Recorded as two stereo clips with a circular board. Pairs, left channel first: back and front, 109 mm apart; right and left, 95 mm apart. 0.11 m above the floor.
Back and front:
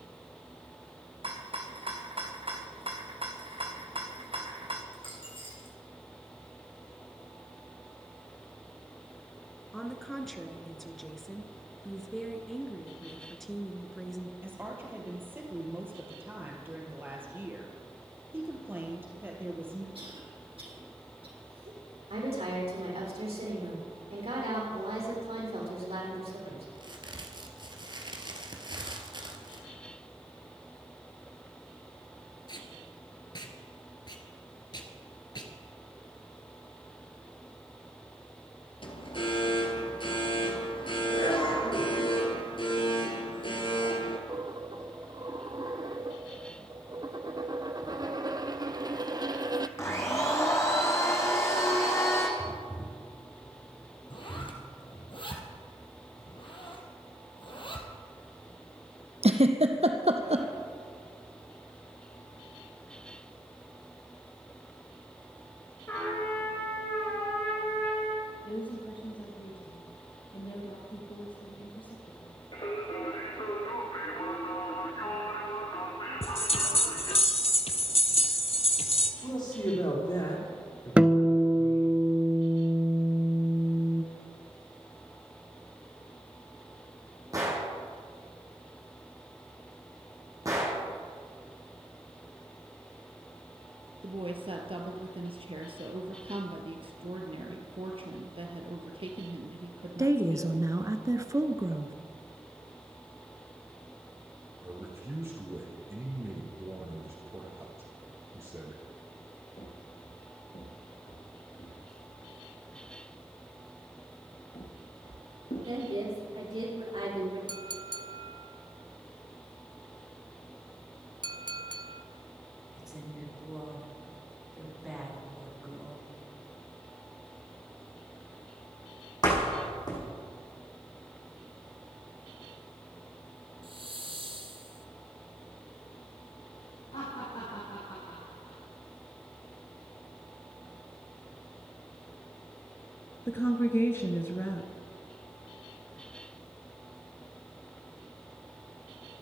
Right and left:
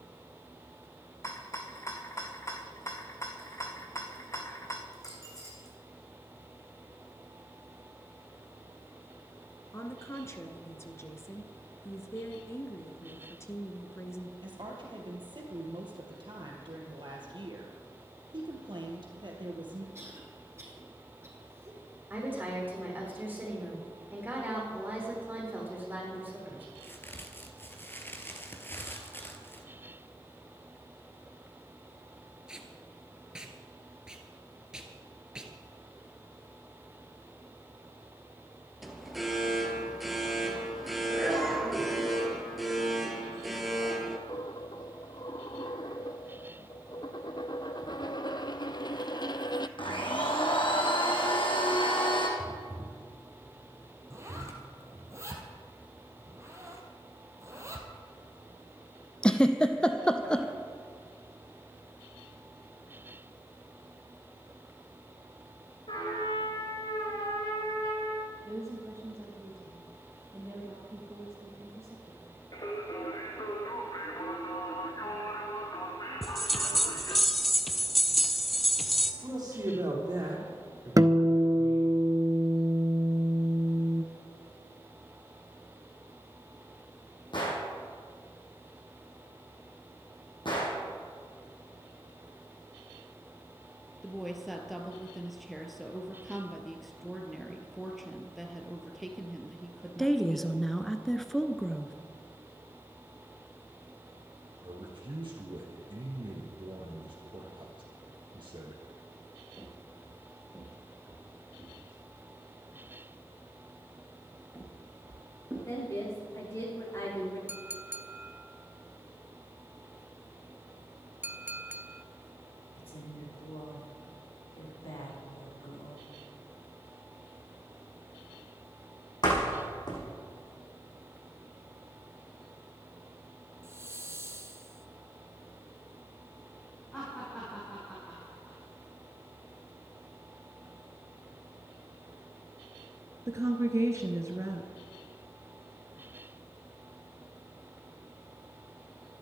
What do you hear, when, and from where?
1.2 s a rattle: 30° right, 2.5 m
4.9 s a dropped coin: 145° right, 3.5 m
9.7 s a woman speaking: 95° right, 1.7 m
14.4 s a woman speaking: 70° left, 3.5 m
19.9 s a cough: 30° left, 5.5 m
22.1 s a woman speaking: 20° left, 7 m
26.8 s a crack: 30° right, 1.9 m
32.5 s tape being pulled: 170° left, 2.0 m
38.8 s an alarm: straight behind, 2.0 m
44.3 s a dropped coin: 50° right, 0.7 m
49.8 s a blender: 115° right, 2.5 m
52.4 s tapping: 105° left, 4.5 m
54.1 s a zipper: 145° left, 2.5 m
59.2 s a giggle: 10° right, 1.2 m
65.9 s a trumpet: 110° right, 7.5 m
68.5 s a woman speaking: 145° left, 2.5 m
72.5 s singing: 135° right, 3 m
76.2 s a bell: straight behind, 1.0 m
79.2 s a man speaking: 135° left, 5.5 m
81.0 s a guitar: 70° left, 0.9 m
87.3 s a gunshot: 60° right, 4 m
94.0 s a woman speaking: straight ahead, 2 m
100.0 s a woman speaking: 5° right, 1.2 m
104.6 s a man speaking: 60° left, 3 m
109.6 s footsteps: straight behind, 7.5 m; by 115.5 s 160° left, 11 m
115.7 s a woman speaking: 35° right, 8 m
117.5 s a clink: 25° left, 1.0 m
122.8 s a woman speaking: 85° right, 5.5 m
129.2 s a door slam: 130° right, 4.5 m
133.6 s a hiss: 30° left, 1.2 m
136.9 s laughter: 175° right, 6 m
143.3 s a woman speaking: 125° left, 1.4 m